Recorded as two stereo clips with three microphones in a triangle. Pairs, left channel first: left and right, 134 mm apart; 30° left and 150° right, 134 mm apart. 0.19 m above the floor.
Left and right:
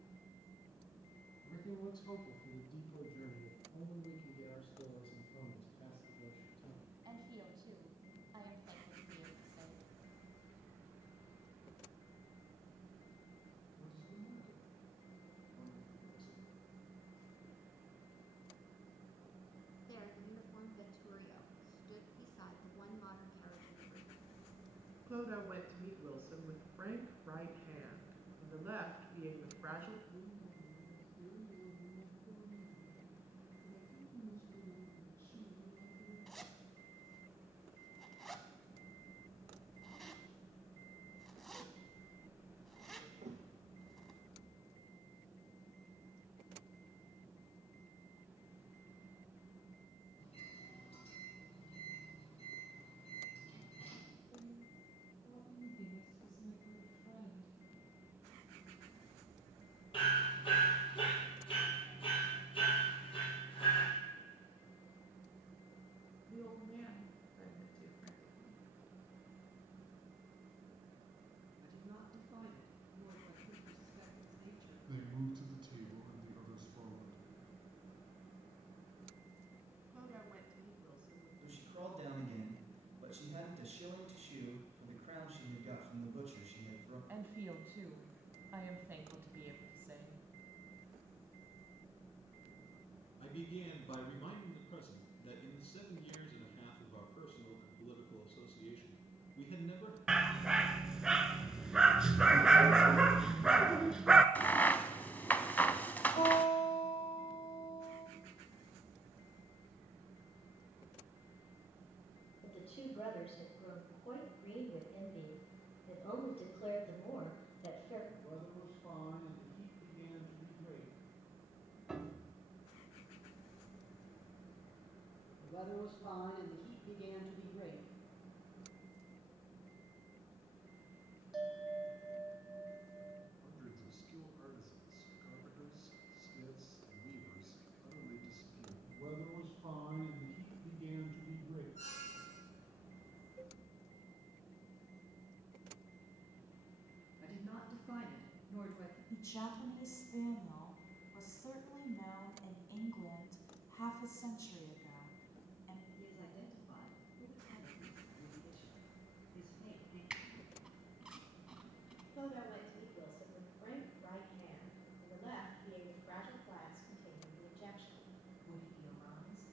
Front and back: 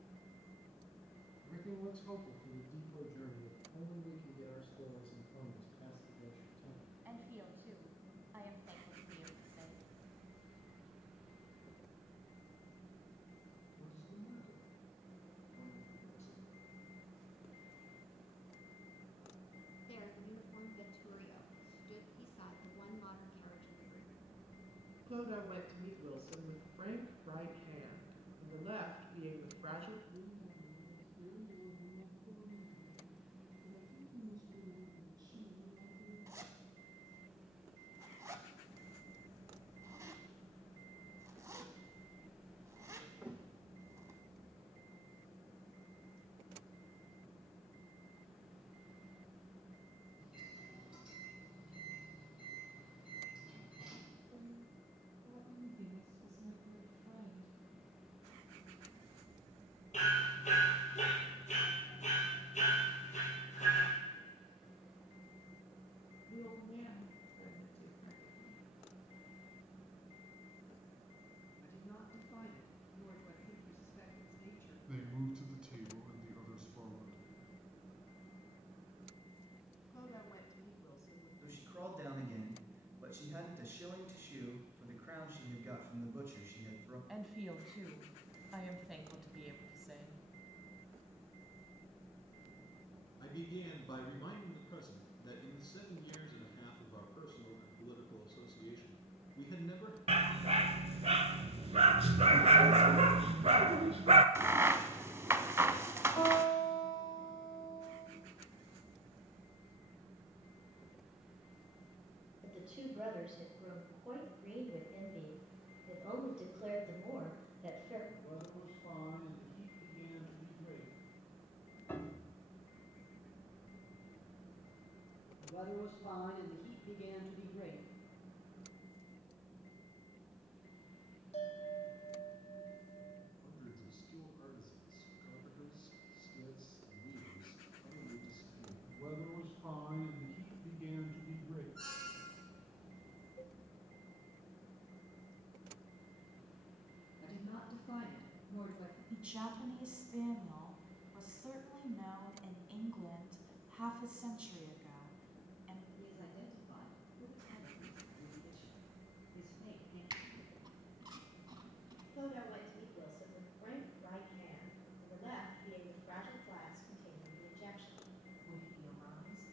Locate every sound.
1.4 s a man speaking: 125° left, 1.4 m; by 6.9 s 55° left, 3 m
7.0 s a woman speaking: 90° right, 1.4 m
13.8 s a man speaking: 45° left, 4 m
19.9 s a woman speaking: 45° left, 1.5 m
25.1 s a woman speaking: 160° right, 2.0 m
30.1 s a woman speaking: 160° left, 3.5 m
36.3 s a zipper: 175° left, 0.9 m
43.2 s a thud: 70° right, 1.9 m
50.2 s a microwave: 125° left, 4.5 m
54.3 s a woman speaking: 145° left, 4.5 m
59.9 s hammering: 45° left, 4 m
66.3 s a woman speaking: 10° left, 2.5 m
71.6 s a woman speaking: 40° right, 2 m
74.9 s a man speaking: 70° right, 2 m
79.9 s a woman speaking: 15° right, 1.4 m
81.4 s a man speaking: 80° right, 3 m
87.1 s a woman speaking: 65° right, 1.0 m
93.2 s a man speaking: 75° left, 2 m
100.1 s a dog barking: 175° right, 0.6 m
104.3 s a crack: 155° left, 0.5 m
106.2 s a guitar: 90° left, 6 m
112.4 s a woman speaking: 130° left, 4.5 m
118.1 s a man speaking: 25° left, 4 m
121.9 s a piano: 15° right, 0.6 m
125.4 s a man speaking: 45° left, 3.5 m
131.3 s a bell: straight ahead, 2 m
133.4 s a man speaking: 5° right, 2.5 m
138.9 s a man speaking: 80° right, 2 m
141.8 s a squeak: 115° left, 2.5 m
143.4 s a cowbell: straight ahead, 1.0 m
147.2 s a woman speaking: straight ahead, 2.5 m
149.1 s a woman speaking: 135° left, 1.9 m
156.0 s a man speaking: 35° left, 6.5 m
160.1 s a squeak: 170° right, 1.0 m
162.1 s a woman speaking: 45° left, 6 m
168.4 s a woman speaking: 125° left, 5.5 m